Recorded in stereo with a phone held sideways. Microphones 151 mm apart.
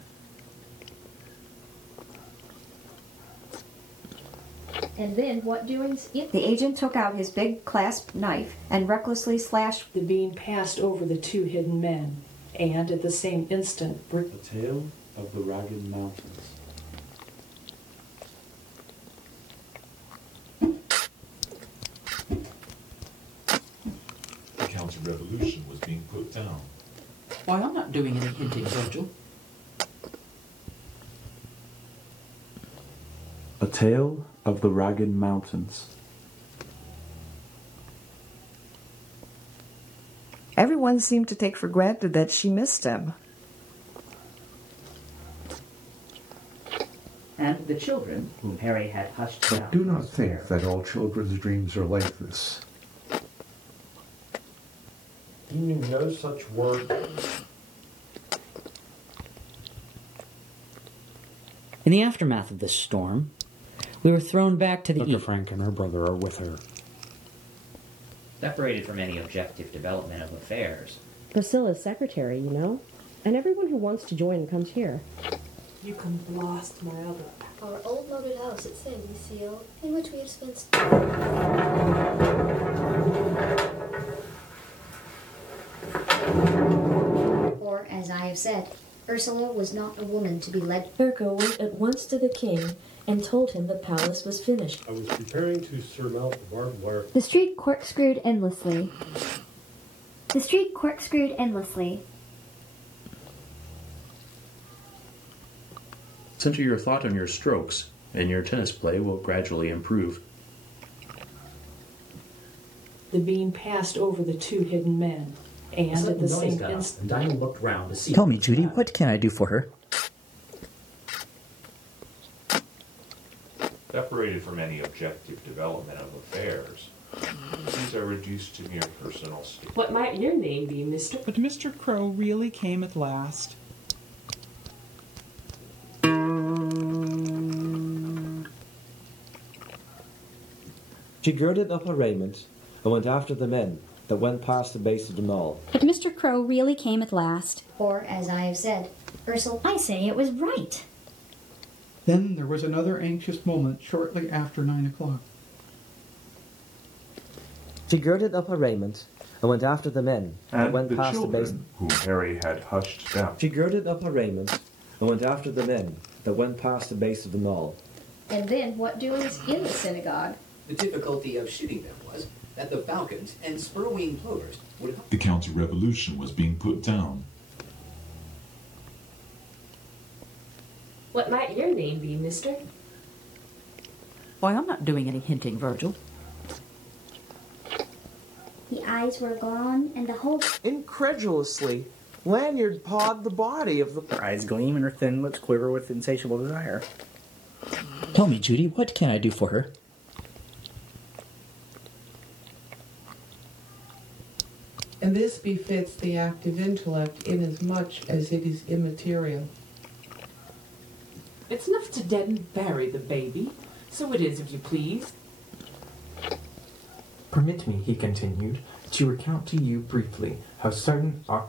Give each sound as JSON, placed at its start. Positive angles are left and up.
{"t": 5.0, "sound": "a woman speaking", "side_deg": -70, "distance_m": 1.8}
{"t": 6.3, "sound": "a woman speaking", "side_deg": -20, "distance_m": 2.5}
{"t": 9.9, "sound": "a woman speaking", "side_deg": 60, "distance_m": 3.0}
{"t": 14.3, "sound": "a man speaking", "side_deg": -70, "distance_m": 5.0}
{"t": 20.6, "sound": "a whoosh", "side_deg": -70, "distance_m": 4.0}
{"t": 24.6, "sound": "a man speaking", "side_deg": -85, "distance_m": 6.0}
{"t": 27.5, "sound": "a woman speaking", "side_deg": -60, "distance_m": 3.5}
{"t": 33.6, "sound": "a man speaking", "side_deg": 15, "distance_m": 1.0}
{"t": 40.6, "sound": "a woman speaking", "side_deg": 15, "distance_m": 0.7}
{"t": 47.4, "sound": "a man speaking", "side_deg": -90, "distance_m": 1.9}
{"t": 49.5, "sound": "a man speaking", "side_deg": -25, "distance_m": 2.0}
{"t": 55.5, "sound": "a man speaking", "side_deg": -75, "distance_m": 6.5}
{"t": 56.9, "sound": "tapping", "side_deg": 30, "distance_m": 4.5}
{"t": 61.9, "sound": "a man speaking", "side_deg": -55, "distance_m": 0.8}
{"t": 65.0, "sound": "a man speaking", "side_deg": 40, "distance_m": 0.8}
{"t": 68.4, "sound": "a man speaking", "side_deg": -65, "distance_m": 1.8}
{"t": 71.3, "sound": "a woman speaking", "side_deg": -65, "distance_m": 0.5}
{"t": 75.8, "sound": "a woman speaking", "side_deg": -75, "distance_m": 5.0}
{"t": 77.6, "sound": "a woman speaking", "side_deg": -35, "distance_m": 4.0}
{"t": 80.7, "sound": "a sliding door", "side_deg": 5, "distance_m": 3.0}
{"t": 87.6, "sound": "a woman speaking", "side_deg": -85, "distance_m": 6.0}
{"t": 91.0, "sound": "a woman speaking", "side_deg": -40, "distance_m": 2.0}
{"t": 94.9, "sound": "a man speaking", "side_deg": -75, "distance_m": 4.5}
{"t": 97.2, "sound": "a woman speaking", "side_deg": 30, "distance_m": 0.7}
{"t": 100.3, "sound": "a woman speaking", "side_deg": 15, "distance_m": 1.7}
{"t": 106.4, "sound": "a man speaking", "side_deg": 80, "distance_m": 1.4}
{"t": 113.1, "sound": "a woman speaking", "side_deg": -45, "distance_m": 3.0}
{"t": 115.9, "sound": "a man speaking", "side_deg": 80, "distance_m": 3.5}
{"t": 118.1, "sound": "a man speaking", "side_deg": 20, "distance_m": 0.5}
{"t": 123.9, "sound": "a man speaking", "side_deg": -80, "distance_m": 5.5}
{"t": 129.8, "sound": "a woman speaking", "side_deg": -60, "distance_m": 6.0}
{"t": 131.3, "sound": "a woman speaking", "side_deg": -50, "distance_m": 1.0}
{"t": 136.0, "sound": "a guitar", "side_deg": -10, "distance_m": 0.9}
{"t": 141.2, "sound": "a man speaking", "side_deg": 45, "distance_m": 1.2}
{"t": 145.7, "sound": "a woman speaking", "side_deg": 35, "distance_m": 0.7}
{"t": 147.8, "sound": "a woman speaking", "side_deg": -55, "distance_m": 4.0}
{"t": 149.6, "sound": "a woman speaking", "side_deg": -50, "distance_m": 1.8}
{"t": 152.1, "sound": "a man speaking", "side_deg": 55, "distance_m": 1.5}
{"t": 157.9, "sound": "a man speaking", "side_deg": 25, "distance_m": 0.7}
{"t": 160.5, "sound": "a man speaking", "side_deg": -5, "distance_m": 2.5}
{"t": 163.4, "sound": "a man speaking", "side_deg": -70, "distance_m": 1.4}
{"t": 168.3, "sound": "a woman speaking", "side_deg": 65, "distance_m": 1.7}
{"t": 170.7, "sound": "a man speaking", "side_deg": -65, "distance_m": 4.5}
{"t": 175.1, "sound": "a man speaking", "side_deg": 45, "distance_m": 2.5}
{"t": 181.1, "sound": "a woman speaking", "side_deg": -85, "distance_m": 5.0}
{"t": 184.4, "sound": "a woman speaking", "side_deg": 10, "distance_m": 0.9}
{"t": 188.7, "sound": "a woman speaking", "side_deg": 65, "distance_m": 3.0}
{"t": 190.6, "sound": "a woman speaking", "side_deg": -25, "distance_m": 1.2}
{"t": 194.1, "sound": "a man speaking", "side_deg": -15, "distance_m": 1.0}
{"t": 198.2, "sound": "a man speaking", "side_deg": 35, "distance_m": 0.8}
{"t": 205.0, "sound": "a woman speaking", "side_deg": -65, "distance_m": 5.0}
{"t": 211.5, "sound": "a woman speaking", "side_deg": -35, "distance_m": 3.0}
{"t": 217.3, "sound": "a man speaking", "side_deg": 40, "distance_m": 2.0}